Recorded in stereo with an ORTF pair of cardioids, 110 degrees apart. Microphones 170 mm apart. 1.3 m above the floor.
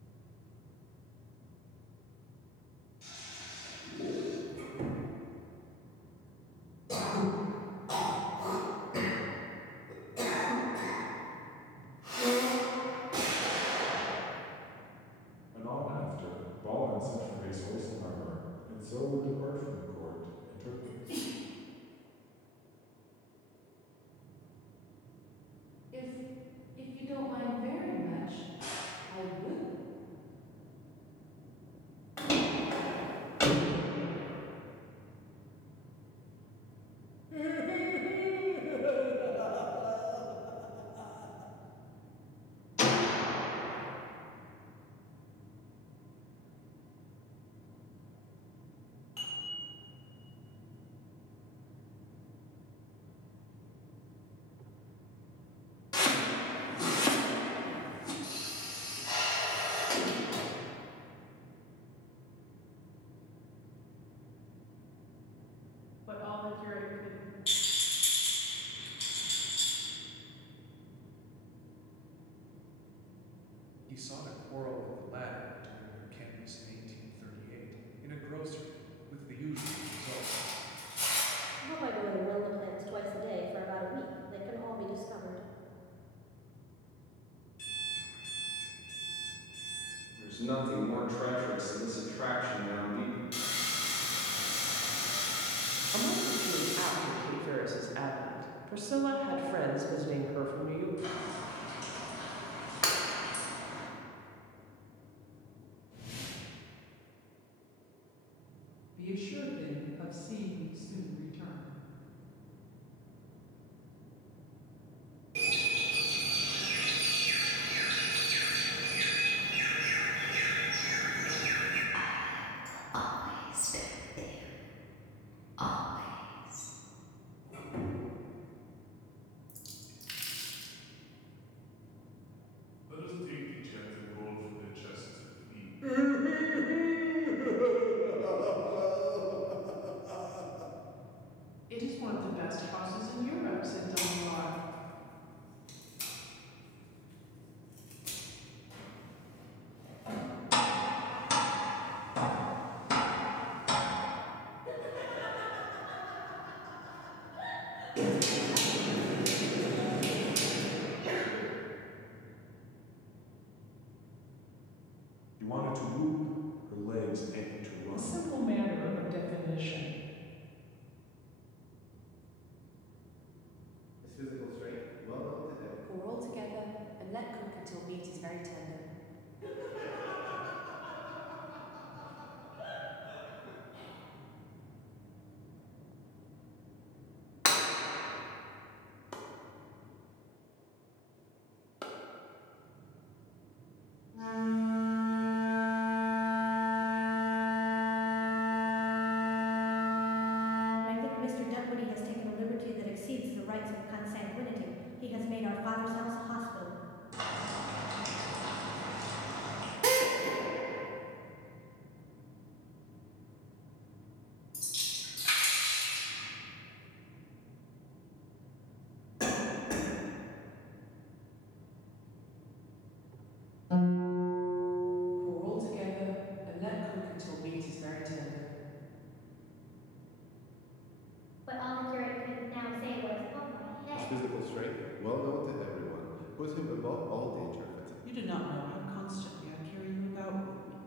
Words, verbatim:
Anon after, Balin sent for his horse and armor, and so would depart from the court, and took me. If, if you don't mind very much, I would. But all the curate could. He sought a quarrel with the latter during their canvass in eighteen thirty-eight in a grocery, with the usual result. How by doing run the plants twice a day for about a week, they can all be discovered. There's nothing more treacherous than this attraction around me. Among the years after Kate Ferris's advent, Priscilla had friends visiting her from New York. Be assured then of seeing me soon return. Always there. Always. Let us take the chance and roll for the chests of feet. It is one of the best houses in Europe, said Danglars. You wanted to move her legs and to run. A simple matter of definition. His physical strength well known to them. We're all together and let cook until meat is very tender. He has made our father's house a hospital. We'll roll together and let cook until meat is very tender. But all the curate could now say was, oh my head. His physical strength, well known to everyone, put him above all danger of fatigue. You do not know how constantly I carry you about with me.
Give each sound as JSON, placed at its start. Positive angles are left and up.
{"t": 3.0, "sound": "a toilet flushing", "azimuth_deg": 60, "distance_m": 1.3}
{"t": 4.5, "sound": "a squeak", "azimuth_deg": -35, "distance_m": 0.7}
{"t": 6.9, "sound": "throat clearing", "azimuth_deg": 20, "distance_m": 1.1}
{"t": 13.1, "sound": "an explosion", "azimuth_deg": -25, "distance_m": 0.6}
{"t": 15.5, "sound": "a man speaking", "azimuth_deg": 45, "distance_m": 1.5}
{"t": 20.8, "sound": "a sneeze", "azimuth_deg": 60, "distance_m": 1.7}
{"t": 25.9, "sound": "a woman speaking", "azimuth_deg": 10, "distance_m": 0.9}
{"t": 28.6, "sound": "a crack", "azimuth_deg": 45, "distance_m": 1.9}
{"t": 32.2, "sound": "a door slam", "azimuth_deg": 15, "distance_m": 1.0}
{"t": 37.3, "sound": "laughter", "azimuth_deg": 35, "distance_m": 0.7}
{"t": 42.8, "sound": "a gunshot", "azimuth_deg": 45, "distance_m": 0.6}
{"t": 49.2, "sound": "dishes clattering", "azimuth_deg": 40, "distance_m": 1.5}
{"t": 55.9, "sound": "chopping", "azimuth_deg": 25, "distance_m": 0.6}
{"t": 58.2, "sound": "a pop", "azimuth_deg": 20, "distance_m": 0.7}
{"t": 60.3, "sound": "a microwave", "azimuth_deg": 35, "distance_m": 1.4}
{"t": 66.1, "sound": "a woman speaking", "azimuth_deg": 50, "distance_m": 1.0}
{"t": 67.5, "sound": "a rattle", "azimuth_deg": 35, "distance_m": 1.1}
{"t": 73.9, "sound": "a man speaking", "azimuth_deg": -60, "distance_m": 0.7}
{"t": 79.6, "sound": "cutlery clinking", "azimuth_deg": 30, "distance_m": 1.3}
{"t": 81.6, "sound": "a woman speaking", "azimuth_deg": -30, "distance_m": 0.7}
{"t": 87.6, "sound": "an alarm clock", "azimuth_deg": 55, "distance_m": 1.8}
{"t": 90.2, "sound": "a man speaking", "azimuth_deg": 45, "distance_m": 1.5}
{"t": 93.3, "sound": "sawing", "azimuth_deg": 35, "distance_m": 0.5}
{"t": 95.9, "sound": "a woman speaking", "azimuth_deg": -65, "distance_m": 0.5}
{"t": 101.0, "sound": "frying", "azimuth_deg": 45, "distance_m": 1.8}
{"t": 102.8, "sound": "breaking glass", "azimuth_deg": 20, "distance_m": 1.1}
{"t": 105.9, "sound": "a whoosh", "azimuth_deg": 55, "distance_m": 0.7}
{"t": 109.0, "sound": "a woman speaking", "azimuth_deg": 55, "distance_m": 0.8}
{"t": 115.3, "sound": "a bird", "azimuth_deg": -40, "distance_m": 0.7}
{"t": 121.9, "sound": "whispering", "azimuth_deg": 25, "distance_m": 1.3}
{"t": 127.5, "sound": "a squeak", "azimuth_deg": 55, "distance_m": 1.7}
{"t": 129.5, "sound": "a splash", "azimuth_deg": 0, "distance_m": 0.6}
{"t": 132.9, "sound": "a man speaking", "azimuth_deg": 45, "distance_m": 1.9}
{"t": 135.8, "sound": "laughter", "azimuth_deg": 5, "distance_m": 0.8}
{"t": 141.7, "sound": "a woman speaking", "azimuth_deg": 45, "distance_m": 1.2}
{"t": 144.0, "sound": "scissors", "azimuth_deg": 50, "distance_m": 1.2}
{"t": 148.7, "sound": "a drawer", "azimuth_deg": 40, "distance_m": 1.3}
{"t": 150.5, "sound": "tapping", "azimuth_deg": 65, "distance_m": 1.0}
{"t": 154.7, "sound": "laughter", "azimuth_deg": 45, "distance_m": 1.5}
{"t": 158.0, "sound": "knocking", "azimuth_deg": -45, "distance_m": 0.6}
{"t": 160.8, "sound": "a sneeze", "azimuth_deg": -55, "distance_m": 0.9}
{"t": 165.4, "sound": "a man speaking", "azimuth_deg": 65, "distance_m": 0.6}
{"t": 167.9, "sound": "a woman speaking", "azimuth_deg": 5, "distance_m": 0.9}
{"t": 174.0, "sound": "a man speaking", "azimuth_deg": 70, "distance_m": 0.8}
{"t": 175.8, "sound": "a woman speaking", "azimuth_deg": -15, "distance_m": 0.6}
{"t": 179.4, "sound": "laughter", "azimuth_deg": 15, "distance_m": 1.2}
{"t": 183.7, "sound": "whispering", "azimuth_deg": 40, "distance_m": 0.8}
{"t": 187.4, "sound": "breaking glass", "azimuth_deg": 50, "distance_m": 1.3}
{"t": 189.1, "sound": "chopping", "azimuth_deg": 5, "distance_m": 0.6}
{"t": 194.1, "sound": "a flute", "azimuth_deg": -5, "distance_m": 0.9}
{"t": 200.8, "sound": "a woman speaking", "azimuth_deg": 35, "distance_m": 0.7}
{"t": 207.1, "sound": "frying", "azimuth_deg": -20, "distance_m": 0.7}
{"t": 209.8, "sound": "a drill", "azimuth_deg": -65, "distance_m": 0.8}
{"t": 214.5, "sound": "a splash", "azimuth_deg": 60, "distance_m": 1.8}
{"t": 219.2, "sound": "a cough", "azimuth_deg": 25, "distance_m": 0.9}
{"t": 223.7, "sound": "a guitar", "azimuth_deg": 35, "distance_m": 1.5}
{"t": 225.2, "sound": "a woman speaking", "azimuth_deg": 35, "distance_m": 1.8}
{"t": 231.5, "sound": "a woman speaking", "azimuth_deg": 20, "distance_m": 1.0}
{"t": 233.9, "sound": "a man speaking", "azimuth_deg": 35, "distance_m": 0.5}
{"t": 238.1, "sound": "a woman speaking", "azimuth_deg": 40, "distance_m": 0.6}